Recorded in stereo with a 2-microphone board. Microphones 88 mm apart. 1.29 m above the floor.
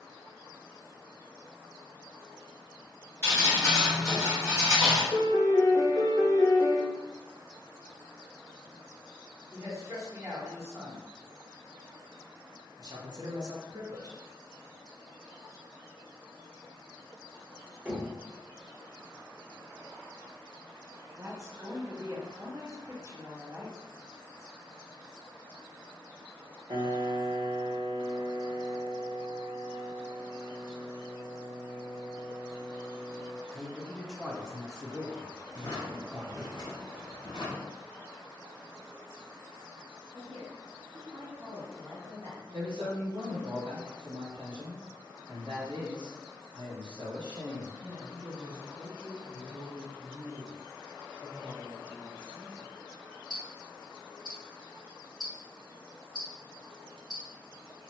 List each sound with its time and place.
3.2 s dripping: 35° right (ahead or behind), 1.3 m
5.1 s a piano: 35° left (ahead or behind), 0.5 m
9.5 s a man speaking: 35° right (ahead or behind), 1.0 m
12.8 s a man speaking: 45° right (ahead or behind), 0.7 m
17.9 s knocking: 20° right (ahead or behind), 1.2 m
21.2 s a woman speaking: 35° right (ahead or behind), 0.6 m
26.7 s a piano: 65° right (ahead or behind), 0.6 m
33.5 s a man speaking: 5° left (ahead or behind), 0.6 m
35.5 s a drawer: 50° left (ahead or behind), 1.0 m
40.1 s a woman speaking: 70° right (ahead or behind), 1.6 m
42.5 s a man speaking: 50° right (ahead or behind), 1.5 m
47.8 s a woman speaking: 20° right (ahead or behind), 1.3 m
53.3 s ticking: 50° right (ahead or behind), 1.7 m